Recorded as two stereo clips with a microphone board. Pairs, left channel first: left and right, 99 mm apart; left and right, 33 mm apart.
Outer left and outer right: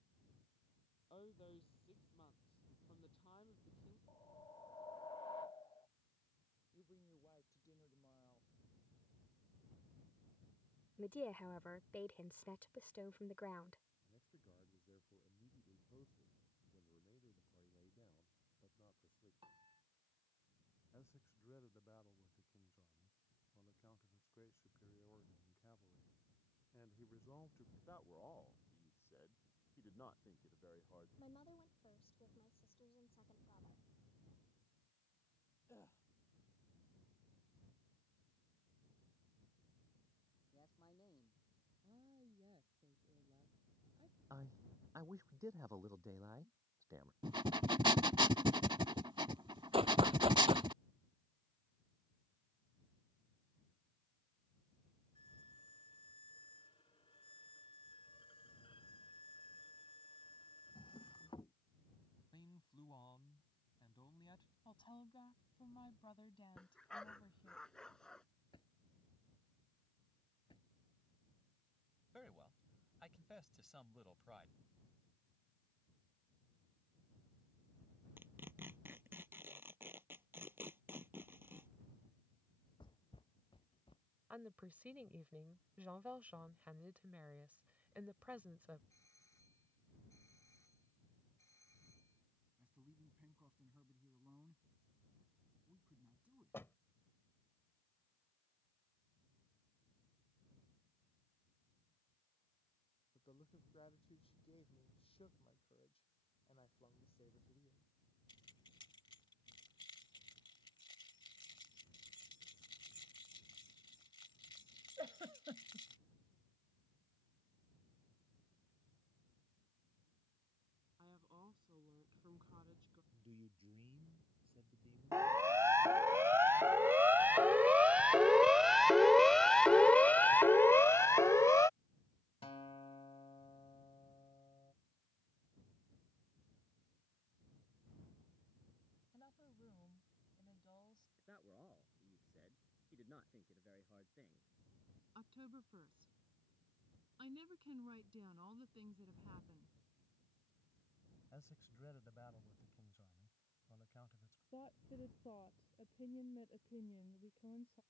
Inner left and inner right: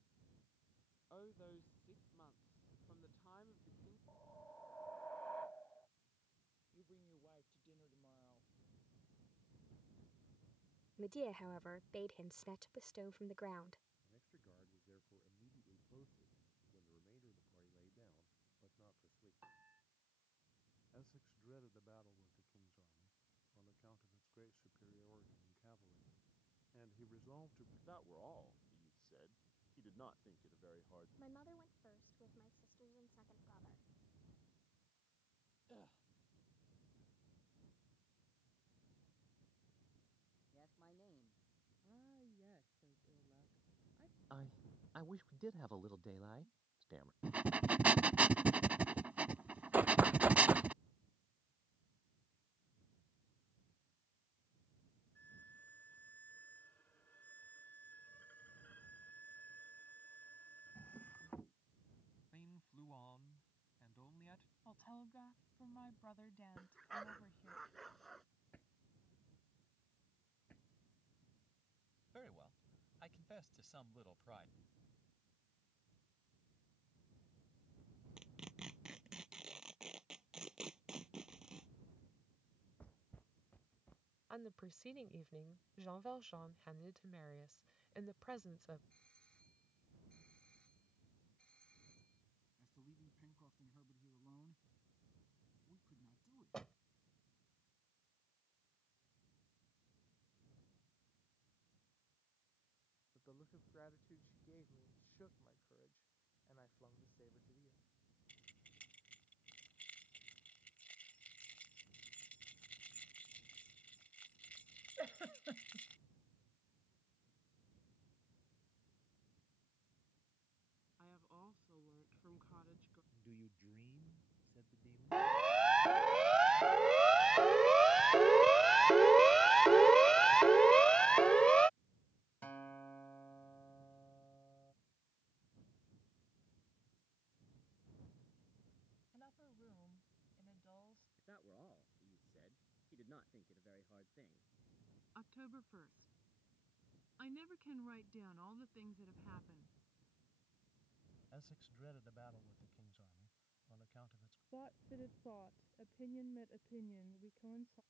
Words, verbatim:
Oh, those six months, from the time of the king... You bring your wife to dinner tomorrow. Medea, however, bade him snatch up a stone from the ground. An extra guard was therefore immediately posted when the remainder of the party lay down, but not for sleep. Essex dreaded a battle with the king's army on account of its great superiority in cavalry, and he resolved to... If that were all, the youth said, he did not think it a very hard... My mother went first with my sisters and second brother. Ugh. Yes, my name. Ah, yes, says Ill-Luck. I... I... I wish we did have a little daylight, stammered. Train flew on, and only at... I'll telegraph for my brother Dan to come over here. Very well. I confess to some little pride. On the preceding evening, Jean Valjean handed to Marius, in the presence of... As to leaving Pencroft and Herbert here alone, we could not do it. But the look of gratitude she gave me shook my courage, and I flung the saber to the earth. I have also learnt from cottage... Do you dream? Said the demon. Another room in a dull... If that were all, the youth said, he did not think it a very hard thing. October first. I never can write down all the things that have happened. Essex dreaded a battle with the king's army on account of its... Thought fitted thought, opinion met opinion, we coincide...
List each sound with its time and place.
1.1 s a woman speaking: 80° left
4.1 s a whoosh: 65° left (ahead or behind)
6.7 s a woman speaking: 35° left (ahead or behind)
11.0 s a woman speaking: 20° left (ahead or behind)
14.0 s a man speaking: 60° left (ahead or behind)
19.4 s a piano: 75° right (ahead or behind)
20.9 s a man speaking: 25° left (ahead or behind)
27.8 s a man speaking: 25° left (ahead or behind)
31.2 s a woman speaking: 85° left
35.7 s a gasp: 25° left (ahead or behind)
40.5 s a man speaking: 50° left (ahead or behind)
41.8 s a woman speaking: 65° right (ahead or behind)
44.3 s a man speaking: 35° right (ahead or behind)
47.2 s breathing: 55° right (ahead or behind)
49.7 s running footsteps: 75° right (ahead or behind)
55.1 s a violin: 70° left (ahead or behind)
60.8 s a drawer: 55° left (ahead or behind)
62.3 s a man speaking: 55° left (ahead or behind)
64.7 s a woman speaking: 65° left (ahead or behind)
66.6 s a dog barking: 10° left (ahead or behind)
68.5 s a drawer: 60° left (ahead or behind)
72.1 s a man speaking: 5° right (ahead or behind)
78.2 s tearing paper: 25° right (ahead or behind)
82.8 s footsteps: 55° left (ahead or behind); by 84.0 s 70° left (ahead or behind)
84.3 s a woman speaking: 15° right (ahead or behind)
88.9 s a doorbell: 30° left (ahead or behind)
92.6 s a man speaking: 15° right (ahead or behind)
96.5 s a door slam: 25° left (ahead or behind)
103.2 s a man speaking: 85° left
108.3 s keys jangling: 55° left (ahead or behind)
115.0 s a giggle: 60° right (ahead or behind)
121.0 s a woman speaking: 60° right (ahead or behind)
123.1 s a man speaking: 80° right
125.1 s a siren: 30° right (ahead or behind); by 131.7 s 35° left (ahead or behind)
132.4 s a guitar: 75° left (ahead or behind)
139.1 s a woman speaking: 55° left (ahead or behind)
141.2 s a man speaking: 10° right (ahead or behind)
145.2 s a woman speaking: 70° right (ahead or behind)
151.3 s a man speaking: 30° left (ahead or behind)
154.5 s a woman speaking: 75° left (ahead or behind)